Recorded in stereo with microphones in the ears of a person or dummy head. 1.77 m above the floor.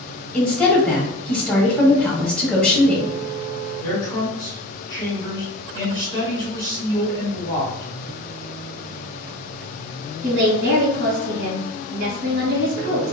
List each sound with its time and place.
0.3 s a woman speaking: 5° left (ahead or behind), 1.4 m
3.8 s a man speaking: 15° left (ahead or behind), 1.3 m
10.2 s a woman speaking: 60° right (ahead or behind), 1.5 m